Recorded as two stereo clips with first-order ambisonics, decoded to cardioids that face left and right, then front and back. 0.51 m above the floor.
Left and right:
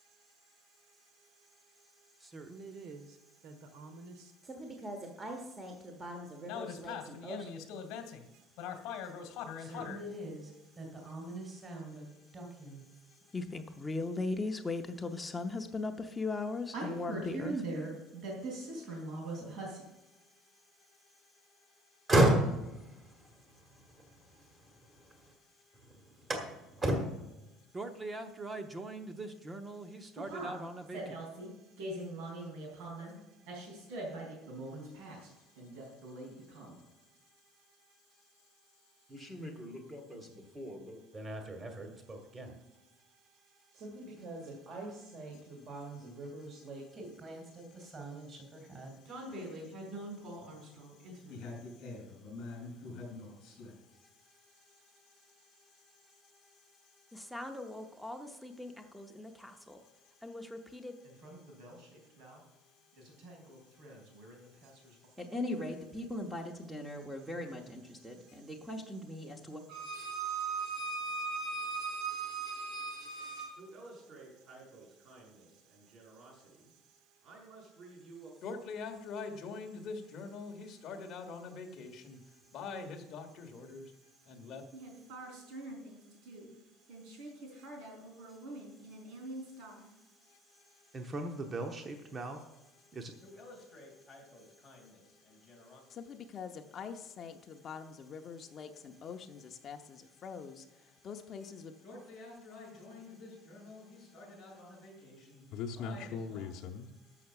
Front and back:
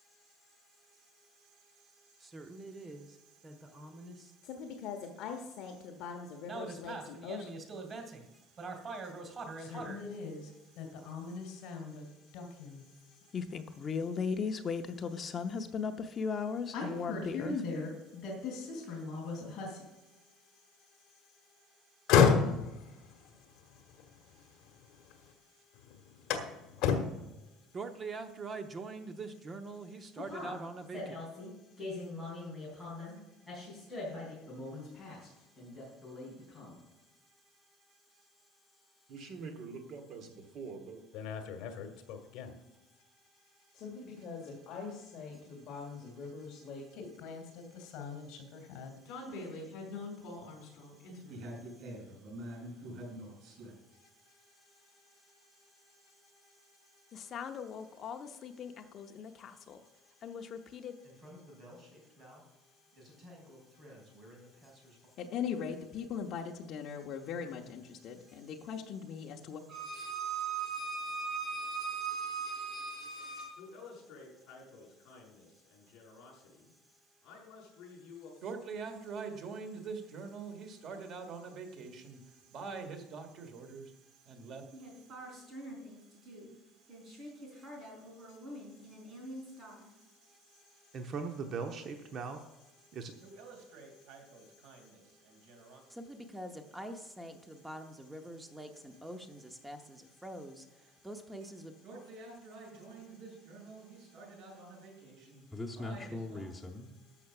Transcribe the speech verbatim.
Certain it is that the ominous... Simply because if ice sank to the bottoms of rivers... Now it is past, and the enemy is still advancing, but our fire grows hotter and hotter. Certain it is that the ominous sound of ducking... You think real ladies wait until the sun has been up a few hours and warm the earth? I've heard here and there that this sister-in-law was a hussy. Shortly after I joined this journal, he started Papa, out on a vacation. Said Elsie, gazing longingly upon them, as she stood by the... The moments passed, and death delayed to come. The shoemaker looked up as before, but... Then after an effort, spoke again. Simply because if ice sank to the bottoms of rivers, lake... Kate glanced at the sun and shook her head. John Bailey had known Paul Armstrong intimately. He had the air of a man who had not slept. The sound awoke all the sleeping echoes in the castle, and was repeated. In front of the bell-shaped mouth is a tangle of threads wherein the passers... At any rate, the people invited to dinner were very much interested, and they questioned me as to what... To illustrate Tycho's kindness and generosity, I must read you a... Shortly after I joined this journal, he started out on a vacation by his doctor's orders and left... He had far sterner things to do than shriek his heart out over a woman in an alien star. In front of the bell-shaped mouth is it... To illustrate Tycho's kindness and generosity... Simply because if ice sank to the bottoms of rivers, lakes, and oceans as fast as it froze, those places would... Shortly after I joined this journal, he started out on a vacation. For this natural reason,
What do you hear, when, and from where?
2.2 s a woman speaking: 140° right, 0.7 m; by 4.3 s 105° right, 1.7 m
4.4 s a woman speaking: 25° right, 1.2 m
6.5 s a man speaking: 120° left, 2 m
9.6 s a woman speaking: 20° right, 2.5 m
13.3 s a woman speaking: 25° left, 0.7 m
16.7 s a woman speaking: 60° right, 3 m
22.1 s a door slam: 20° right, 1.6 m
27.7 s a man speaking: 145° right, 0.7 m
30.2 s a woman speaking: 90° right, 4.5 m
34.5 s a man speaking: 85° right, 5 m
39.1 s a man speaking: 170° right, 1.7 m
41.1 s a man speaking: 20° right, 1.7 m
43.7 s a woman speaking: 45° right, 2 m
46.9 s a woman speaking: 30° right, 3 m
49.0 s a woman speaking: 50° right, 5 m
51.3 s a man speaking: 140° left, 6 m
57.1 s a woman speaking: straight ahead, 0.7 m
61.0 s a man speaking: 120° right, 4 m
65.2 s a woman speaking: 10° right, 0.9 m
69.7 s a violin: 120° right, 4.5 m
73.6 s a man speaking: 50° right, 5 m
78.4 s a man speaking: 135° left, 1.6 m
84.7 s a woman speaking: 115° right, 4.5 m
90.9 s a man speaking: 145° right, 0.8 m
93.2 s a man speaking: 175° left, 3 m
95.9 s a woman speaking: 105° left, 0.8 m
101.8 s a man speaking: straight behind, 7.5 m
105.5 s a man speaking: 85° left, 0.9 m